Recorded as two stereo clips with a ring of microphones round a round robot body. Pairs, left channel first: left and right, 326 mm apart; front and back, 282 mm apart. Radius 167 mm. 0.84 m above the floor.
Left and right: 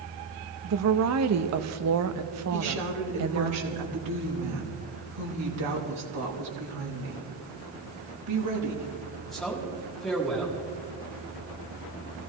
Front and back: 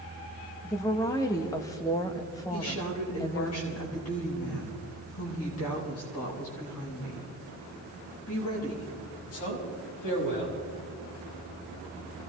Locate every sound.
0.6 s a woman speaking: 75° right, 1.1 m
2.5 s a woman speaking: 50° right, 4.5 m
9.3 s a man speaking: straight ahead, 6 m